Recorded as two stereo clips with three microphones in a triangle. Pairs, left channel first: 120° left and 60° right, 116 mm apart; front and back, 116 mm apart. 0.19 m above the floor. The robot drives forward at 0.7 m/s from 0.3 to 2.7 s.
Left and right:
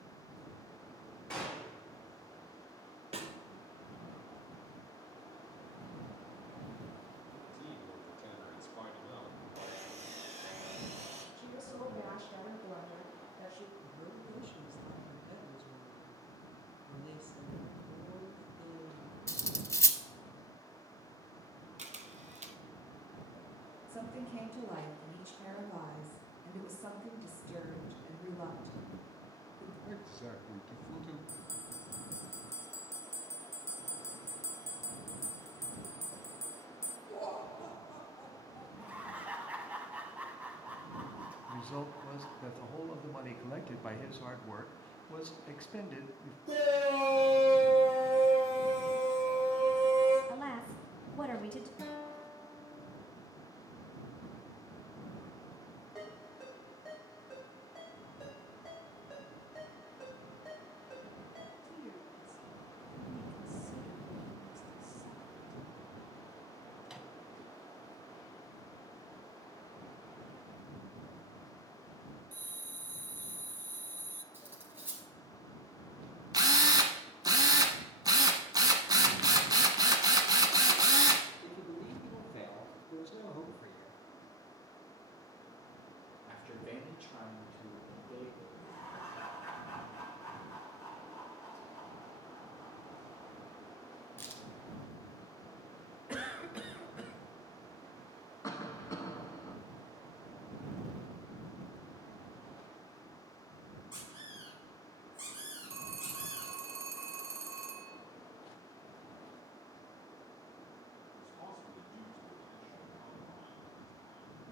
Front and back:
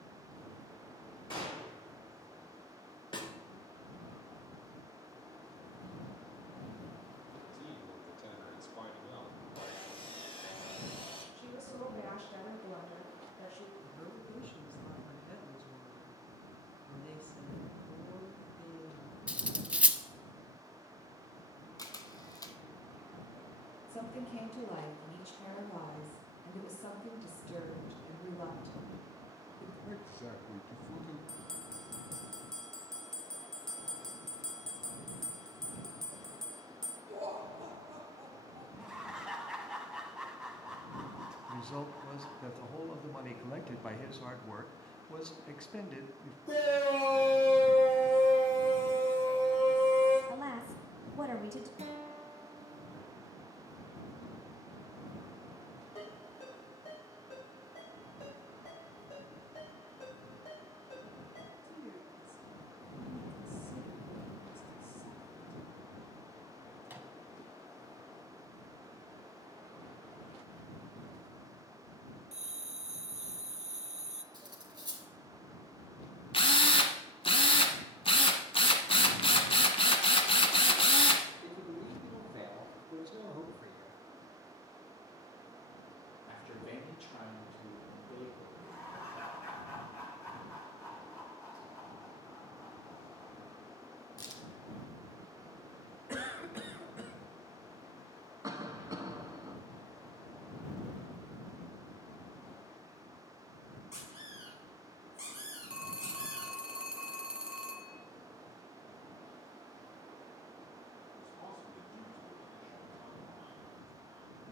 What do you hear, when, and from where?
1.3 s a gunshot: 35° left, 4.5 m; by 1.8 s 40° left, 4.5 m
3.1 s a snare drum: 45° right, 1.6 m
7.5 s a man speaking: 50° left, 3.5 m
9.6 s sawing: 40° right, 1.4 m
11.3 s a woman speaking: 10° right, 4 m
13.8 s a woman speaking: 75° right, 2.0 m
19.3 s cutlery clinking: 115° left, 0.6 m
21.8 s a camera shutter: 60° right, 1.0 m
23.9 s a woman speaking: 10° left, 4 m
29.9 s a man speaking: 5° left, 1.0 m
31.3 s a bell: 80° left, 0.7 m
37.1 s laughter: 175° left, 2 m
38.8 s laughter: 110° right, 1.0 m
41.5 s a man speaking: 65° left, 1.0 m
46.5 s a shout: 65° right, 3.5 m
50.3 s a woman speaking: 170° right, 1.1 m
51.8 s a guitar: straight behind, 1.7 m
56.0 s a ringtone: 25° left, 4 m
61.6 s a woman speaking: 15° left, 1.3 m
66.8 s a microwave: 135° right, 0.9 m
72.3 s a bell: 170° right, 0.5 m
74.3 s cutlery clinking: 130° right, 2 m
76.3 s a drill: 15° right, 1.1 m
81.4 s a man speaking: 130° left, 1.8 m
86.3 s a man speaking: 20° left, 5 m
88.6 s laughter: 60° left, 2 m
94.2 s a crack: 50° left, 1.5 m
96.1 s a cough: 125° right, 1.3 m
98.4 s a cough: 155° left, 1.2 m
103.9 s a squeak: 10° right, 3.5 m
105.7 s a phone ringing: 105° right, 1.2 m
111.2 s a man speaking: 25° right, 4 m